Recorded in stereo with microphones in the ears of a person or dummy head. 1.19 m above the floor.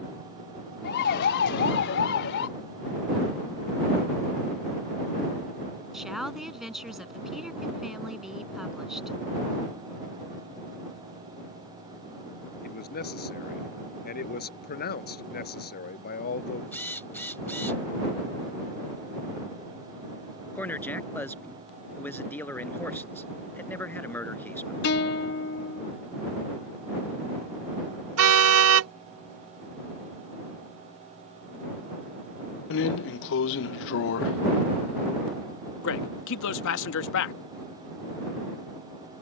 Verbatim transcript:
Shall the adventures of the Peterkin family be published? It was necessary, and it was pronounced necessary by all the... Coroner Jack Busby, who was a dealer in horses, had never had a murder case before. Opening and closing a drawer. Greg, keep those passengers back.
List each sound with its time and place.
0.8 s a siren: 55° left (ahead or behind); by 2.5 s 60° left (ahead or behind)
5.9 s a woman speaking: centre (ahead or behind)
12.6 s a man speaking: 50° left (ahead or behind)
16.7 s a drill: 10° left (ahead or behind)
20.5 s a man speaking: 10° left (ahead or behind)
24.8 s a guitar: 55° left (ahead or behind)
28.2 s a car horn: 75° right (ahead or behind)
32.7 s a drawer: 55° left (ahead or behind)
35.8 s a man speaking: 70° left (ahead or behind)